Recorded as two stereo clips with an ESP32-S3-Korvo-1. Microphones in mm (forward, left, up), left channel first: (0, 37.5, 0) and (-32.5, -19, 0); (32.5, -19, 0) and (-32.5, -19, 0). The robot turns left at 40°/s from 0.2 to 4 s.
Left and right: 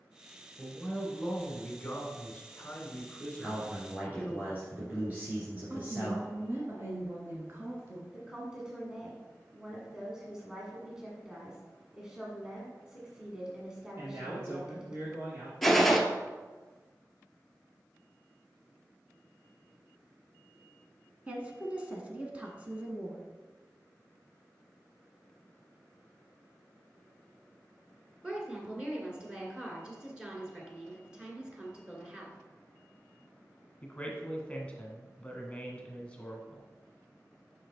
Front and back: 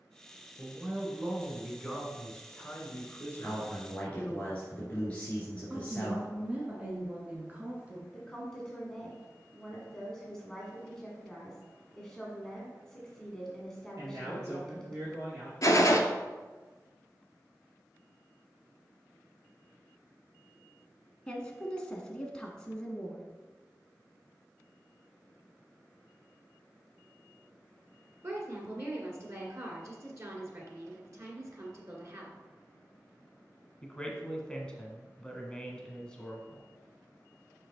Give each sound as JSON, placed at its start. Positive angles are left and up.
{"t": 0.6, "sound": "a man speaking", "azimuth_deg": 125, "distance_m": 1.3}
{"t": 3.4, "sound": "a man speaking", "azimuth_deg": -40, "distance_m": 2.5}
{"t": 5.7, "sound": "a woman speaking", "azimuth_deg": -125, "distance_m": 1.3}
{"t": 8.1, "sound": "a woman speaking", "azimuth_deg": -65, "distance_m": 1.3}
{"t": 14.0, "sound": "a man speaking", "azimuth_deg": -140, "distance_m": 2.5}
{"t": 15.6, "sound": "a gunshot", "azimuth_deg": -25, "distance_m": 0.7}
{"t": 21.3, "sound": "a woman speaking", "azimuth_deg": -70, "distance_m": 1.2}
{"t": 28.2, "sound": "a woman speaking", "azimuth_deg": 165, "distance_m": 1.9}
{"t": 33.8, "sound": "a man speaking", "azimuth_deg": 50, "distance_m": 1.1}